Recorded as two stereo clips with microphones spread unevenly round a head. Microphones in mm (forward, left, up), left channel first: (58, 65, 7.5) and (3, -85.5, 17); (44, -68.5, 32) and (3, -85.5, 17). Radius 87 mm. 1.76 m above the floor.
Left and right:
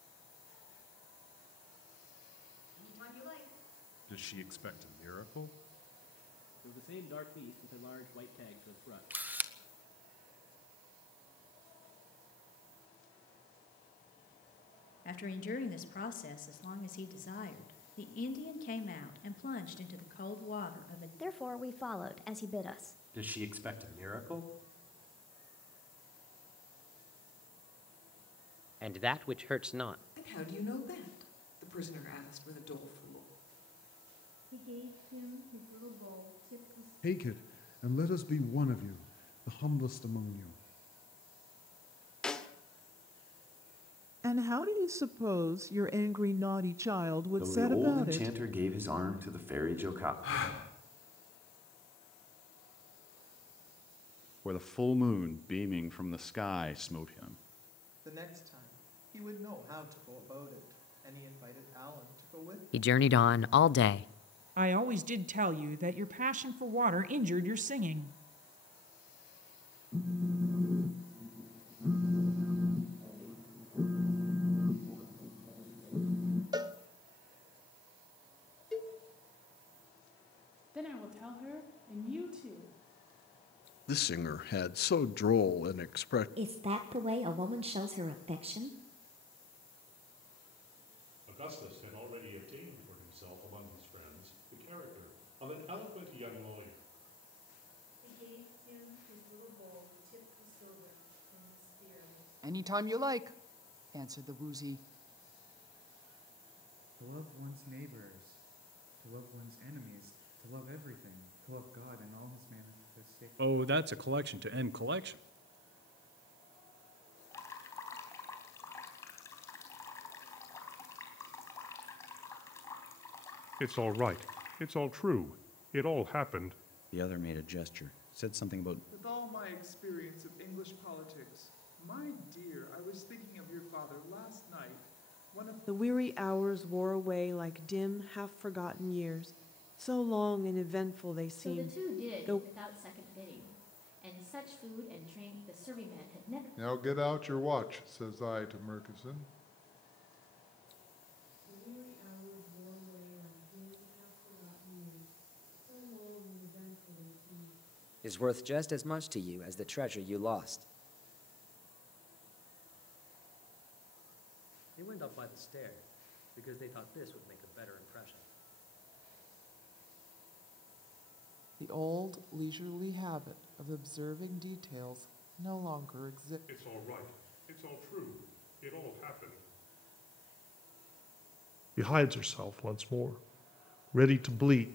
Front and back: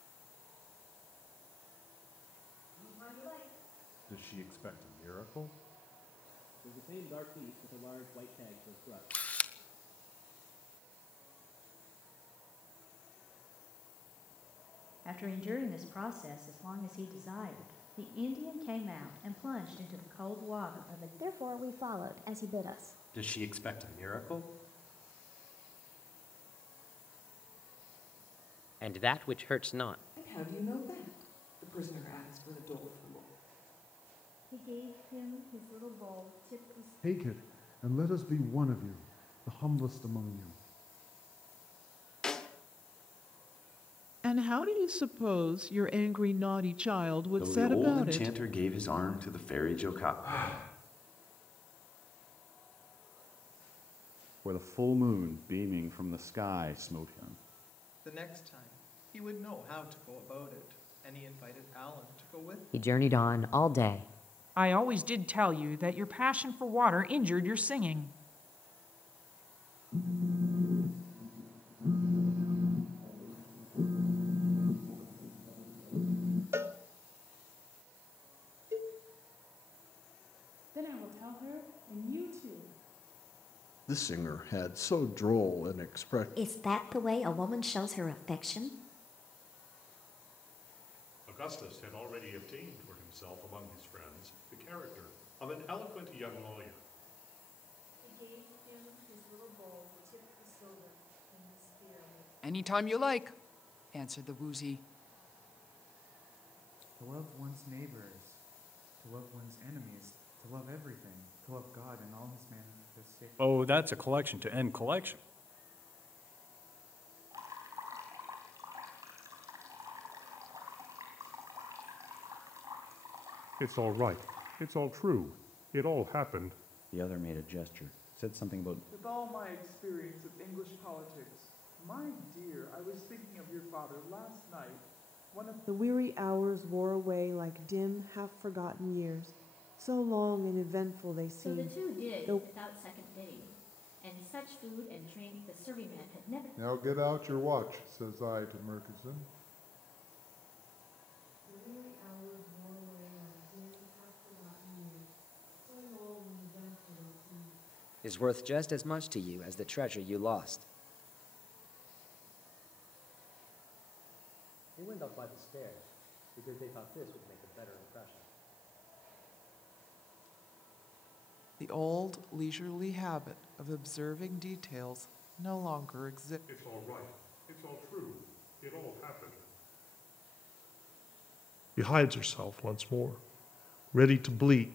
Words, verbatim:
Anytime you like. Does she expect a miracle? It was the same dark beast with a large white tag to his brush. After enduring this process as long as he desired, the Indian came out and plunged into the cold water of a... Therefore we followed, as he bid us. Does she expect a miracle? And that which hurts not. And how do you know that? The prisoner asked with a doleful look. He gave him his little bowl, tipped with... Take it, and let us be one of you, the humblest among you. And how do you suppose your angry, naughty child would so set about it? The old enchanter gave his arm to the fairy Jocapa. Where the full moon, beaming from the sky, smote him. The next time, he would know how to go about it, and he invited Alan to go with him. He journeyed on all day. I always did tell you that your passion for water injured your singing. Then I will tell her, and you too. The singer had so droll an expression. Is that the way a woman shows her affection? Augustus had already obtained for himself among his friends the character of an eloquent young lawyer. He gave him his little bowl tipped with silver and his spear. Anytime you like, answered the woozy. To love one's neighbors, to love one's enemies, to love everything, to love God and all his manifestations. Oh, that's a collection to end collection. It's all right. It's all true. It all happened. The other made a gesture, said something about... With all my experience of English politics, my dear, I was thinking of your father last night. One of the weary hours wore away like dim, half-forgotten years. So long and eventful they seemed. So the two did, though, without second bidding. And such food and drink the serving man had never... Now get out your watch, says I to Murchison. Is worth just as much to you as the treasure you lost. They went up by the stairs because they thought this would make a better impression. The old leisurely habit of observing details no longer exists. It's all right. It's all true. It all happened. She hides herself once more, ready to bleat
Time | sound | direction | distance
2.8 | a woman speaking | 95° left | 9.5 m
4.1 | a man speaking | 85° left | 1.4 m
6.6 | a man speaking | 65° left | 1.9 m
9.1 | a camera shutter | 30° right | 1.4 m
15.1 | a woman speaking | 120° left | 3 m
21.2 | a woman speaking | 160° left | 1.3 m
23.1 | a man speaking | 30° right | 3.5 m
28.8 | a man speaking | 30° right | 0.6 m
30.2 | a woman speaking | 60° left | 4.5 m
34.5 | a woman speaking | 125° right | 3.5 m
37.0 | a man speaking | 115° left | 0.9 m
42.2 | a snare drum | 20° right | 1.7 m
44.2 | a woman speaking | 80° right | 0.6 m
47.4 | a man speaking | 35° right | 3.5 m
50.2 | a gasp | 95° left | 4.5 m
54.5 | a man speaking | 160° left | 0.8 m
58.0 | a woman speaking | 40° right | 4 m
62.7 | a man speaking | 60° left | 0.6 m
64.6 | a woman speaking | 90° right | 1.1 m
69.9 | a phone buzzing | 170° left | 1.4 m
76.5 | a cowbell | 155° right | 0.9 m
78.7 | a cowbell | 160° left | 1.7 m
80.7 | a woman speaking | 165° left | 4 m
83.9 | a man speaking | 45° left | 0.9 m
86.4 | a woman speaking | 60° right | 1.6 m
91.3 | a man speaking | 60° right | 6.5 m
98.0 | a woman speaking | 155° right | 7.5 m
102.4 | a woman speaking | 50° right | 0.9 m
107.0 | a man speaking | 150° right | 1.8 m
113.4 | a man speaking | 110° right | 0.9 m
117.3 | dripping | 145° left | 3.5 m
123.6 | a man speaking | 165° left | 0.6 m
126.9 | a man speaking | 60° left | 0.8 m
128.9 | a woman speaking | 105° left | 3.5 m
135.7 | a woman speaking | 160° left | 0.8 m
141.4 | a woman speaking | 25° right | 4 m
146.6 | a man speaking | 160° left | 1.3 m
151.5 | a woman speaking | 160° right | 9.5 m
158.0 | a man speaking | 25° right | 0.8 m
164.8 | a man speaking | 75° left | 2 m
171.6 | a woman speaking | 50° right | 1.1 m
176.5 | a man speaking | 35° left | 6.5 m
181.8 | a man speaking | 30° right | 0.7 m